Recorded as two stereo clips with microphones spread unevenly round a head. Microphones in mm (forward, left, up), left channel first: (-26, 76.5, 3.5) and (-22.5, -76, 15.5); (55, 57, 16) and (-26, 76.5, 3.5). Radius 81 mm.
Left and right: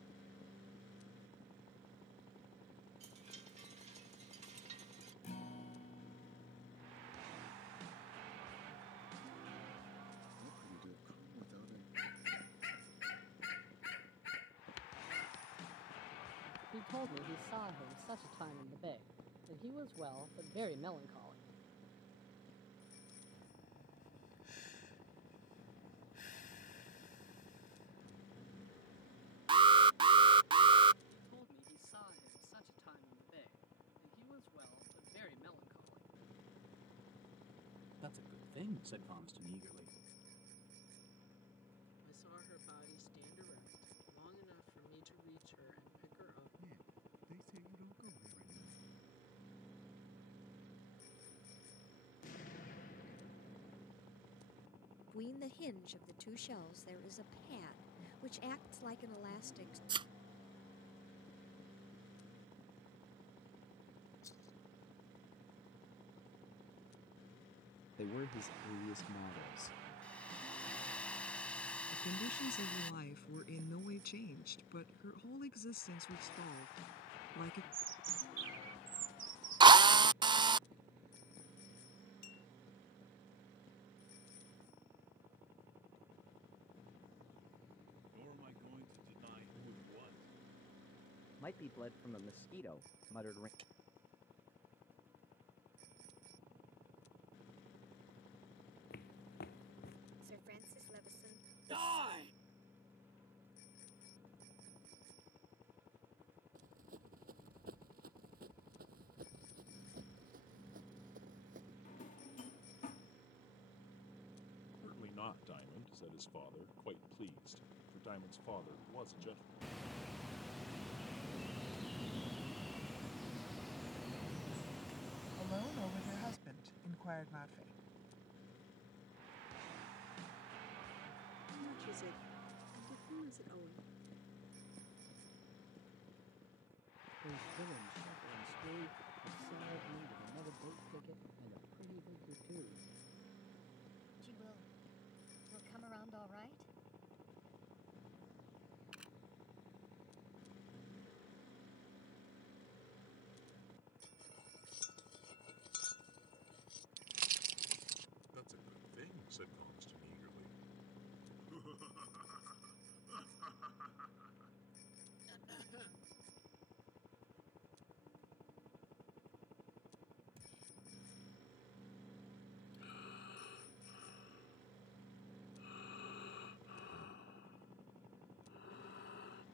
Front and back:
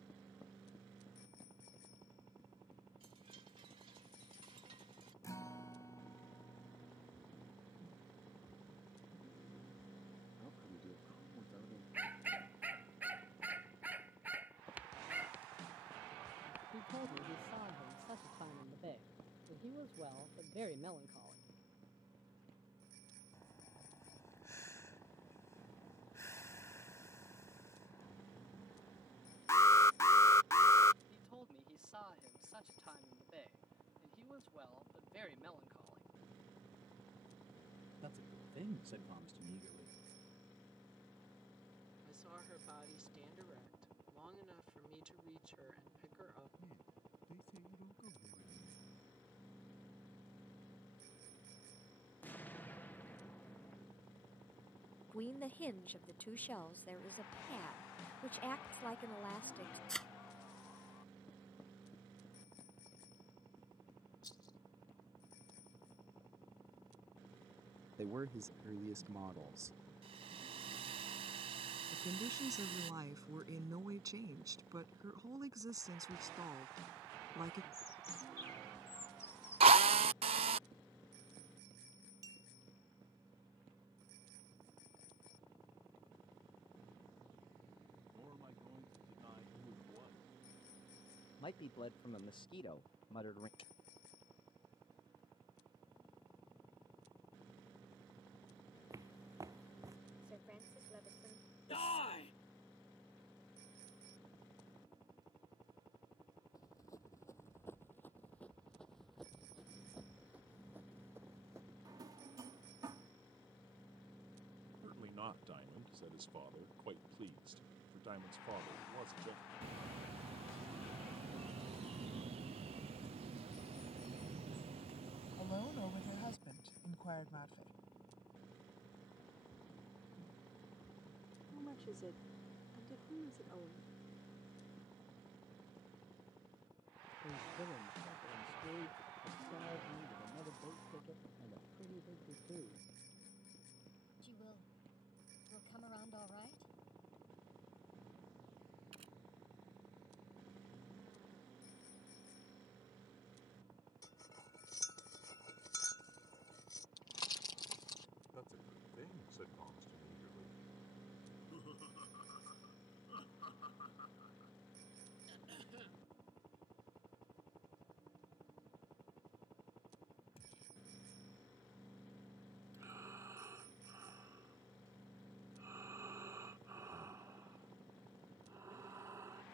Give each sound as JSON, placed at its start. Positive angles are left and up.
{"t": 3.0, "sound": "a chime", "azimuth_deg": -135}
{"t": 5.2, "sound": "a guitar", "azimuth_deg": 35}
{"t": 10.4, "sound": "a man speaking", "azimuth_deg": -95}
{"t": 11.9, "sound": "a dog barking", "azimuth_deg": 95}
{"t": 14.3, "sound": "footsteps", "azimuth_deg": 90}
{"t": 16.7, "sound": "a man speaking", "azimuth_deg": -150}
{"t": 23.3, "sound": "breathing", "azimuth_deg": 45}
{"t": 29.5, "sound": "an alarm", "azimuth_deg": -55}
{"t": 31.1, "sound": "a man speaking", "azimuth_deg": 85}
{"t": 38.0, "sound": "a man speaking", "azimuth_deg": -145}
{"t": 42.0, "sound": "a woman speaking", "azimuth_deg": 85}
{"t": 46.6, "sound": "a man speaking", "azimuth_deg": -45}
{"t": 52.2, "sound": "an explosion", "azimuth_deg": 50}
{"t": 55.1, "sound": "a woman speaking", "azimuth_deg": 55}
{"t": 59.9, "sound": "a thud", "azimuth_deg": -80}
{"t": 64.2, "sound": "a rattle", "azimuth_deg": 20}
{"t": 68.0, "sound": "a man speaking", "azimuth_deg": 115}
{"t": 70.0, "sound": "a hair dryer", "azimuth_deg": 175}
{"t": 71.9, "sound": "a woman speaking", "azimuth_deg": 120}
{"t": 77.7, "sound": "a bird", "azimuth_deg": -85}
{"t": 79.6, "sound": "a drill", "azimuth_deg": -150}
{"t": 82.2, "sound": "a clink", "azimuth_deg": 120}
{"t": 88.1, "sound": "a man speaking", "azimuth_deg": -125}
{"t": 91.4, "sound": "a man speaking", "azimuth_deg": 10}
{"t": 93.6, "sound": "a clap", "azimuth_deg": -30}
{"t": 98.9, "sound": "footsteps", "azimuth_deg": 120}
{"t": 100.2, "sound": "a woman speaking", "azimuth_deg": -105}
{"t": 101.7, "sound": "a shout", "azimuth_deg": -25}
{"t": 106.5, "sound": "running footsteps", "azimuth_deg": -60}
{"t": 111.8, "sound": "a drawer", "azimuth_deg": 125}
{"t": 114.8, "sound": "a man speaking", "azimuth_deg": 145}
{"t": 119.6, "sound": "a bird", "azimuth_deg": 180}
{"t": 125.4, "sound": "a woman speaking", "azimuth_deg": 0}
{"t": 131.5, "sound": "a woman speaking", "azimuth_deg": -100}
{"t": 137.2, "sound": "a man speaking", "azimuth_deg": -100}
{"t": 144.2, "sound": "a woman speaking", "azimuth_deg": 0}
{"t": 148.9, "sound": "a camera shutter", "azimuth_deg": -170}
{"t": 154.0, "sound": "cutlery clinking", "azimuth_deg": 30}
{"t": 157.0, "sound": "a pop", "azimuth_deg": -60}
{"t": 158.3, "sound": "a man speaking", "azimuth_deg": -90}
{"t": 161.3, "sound": "laughter", "azimuth_deg": 0}
{"t": 165.3, "sound": "throat clearing", "azimuth_deg": 160}
{"t": 170.4, "sound": "a gunshot", "azimuth_deg": -30}
{"t": 172.7, "sound": "breathing", "azimuth_deg": 110}